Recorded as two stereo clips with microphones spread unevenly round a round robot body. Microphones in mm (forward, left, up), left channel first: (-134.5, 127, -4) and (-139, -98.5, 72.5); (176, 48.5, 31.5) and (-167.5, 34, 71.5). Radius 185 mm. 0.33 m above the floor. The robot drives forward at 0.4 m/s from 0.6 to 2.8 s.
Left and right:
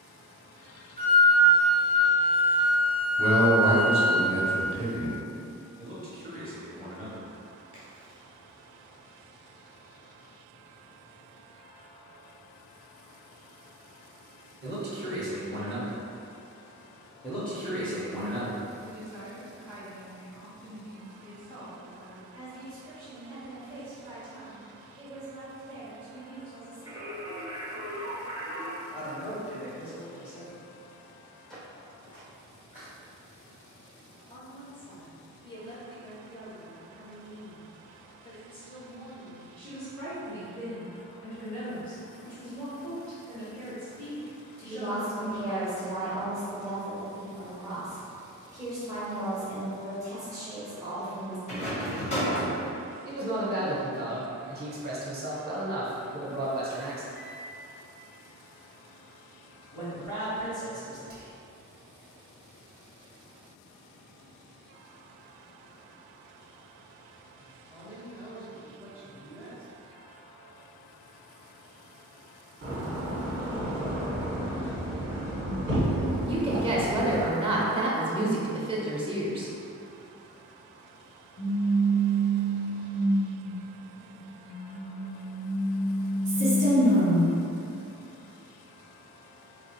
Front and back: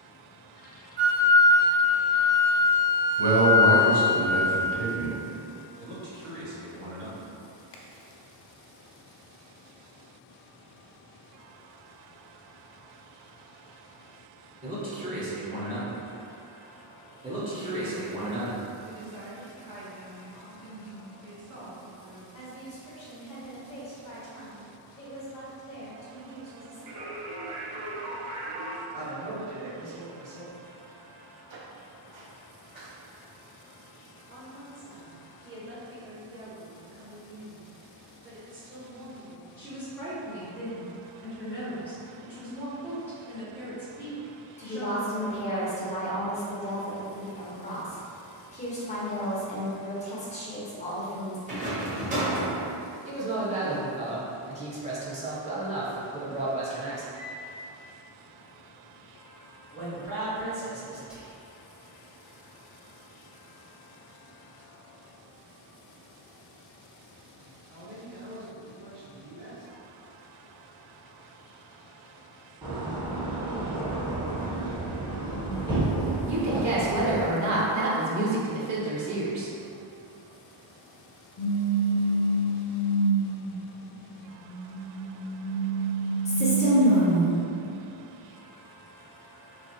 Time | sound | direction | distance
1.0 | a flute | 115° left | 0.8 m
3.2 | a man speaking | 170° right | 1.7 m
5.8 | a man speaking | 145° right | 1.7 m
7.7 | a crack | 15° left | 0.7 m
14.6 | a man speaking | 125° right | 1.3 m
17.2 | a man speaking | 110° left | 0.9 m
18.8 | a woman speaking | 150° left | 1.9 m
22.3 | a woman speaking | straight ahead | 1.2 m
26.9 | singing | straight behind | 1.4 m
28.9 | a man speaking | 165° left | 1.5 m
31.5 | footsteps | straight behind | 1.4 m
34.3 | a woman speaking | 130° left | 1.2 m
39.6 | a woman speaking | 65° left | 1.1 m
44.6 | a woman speaking | 10° left | 1.0 m
51.5 | a rattle | 115° left | 1.6 m
53.0 | a man speaking | 120° right | 0.9 m
57.1 | a microwave | 125° left | 2.0 m
59.7 | a man speaking | 150° left | 1.9 m
61.1 | whispering | 75° right | 0.8 m
67.4 | a man speaking | 170° left | 1.9 m
72.6 | a door slam | 100° right | 1.0 m
76.3 | a woman speaking | 170° right | 1.1 m
81.4 | a pop | 30° left | 0.7 m
86.2 | a woman speaking | 25° right | 1.4 m